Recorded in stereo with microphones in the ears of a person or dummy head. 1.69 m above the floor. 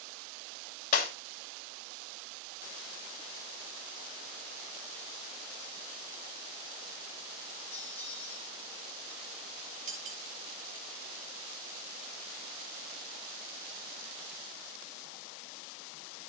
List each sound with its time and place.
0.9 s breaking glass: 45° left (ahead or behind), 2 m
7.7 s a bell: 10° left (ahead or behind), 2 m
9.9 s cutlery clinking: 40° right (ahead or behind), 1.5 m